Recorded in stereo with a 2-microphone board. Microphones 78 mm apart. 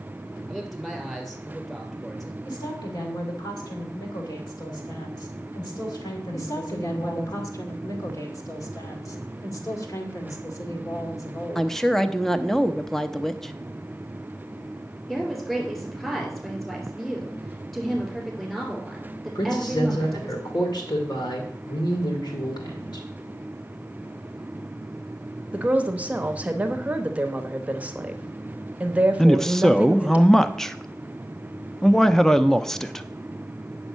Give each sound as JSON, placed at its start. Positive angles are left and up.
{"t": 0.5, "sound": "a man speaking", "side_deg": 5, "distance_m": 2.5}
{"t": 2.5, "sound": "a woman speaking", "side_deg": 70, "distance_m": 3.5}
{"t": 6.3, "sound": "a woman speaking", "side_deg": 50, "distance_m": 2.0}
{"t": 11.6, "sound": "a woman speaking", "side_deg": 5, "distance_m": 0.6}
{"t": 15.1, "sound": "a woman speaking", "side_deg": 5, "distance_m": 2.5}
{"t": 19.4, "sound": "a man speaking", "side_deg": 70, "distance_m": 2.0}
{"t": 25.5, "sound": "a woman speaking", "side_deg": -20, "distance_m": 0.9}
{"t": 29.2, "sound": "a man speaking", "side_deg": 5, "distance_m": 0.5}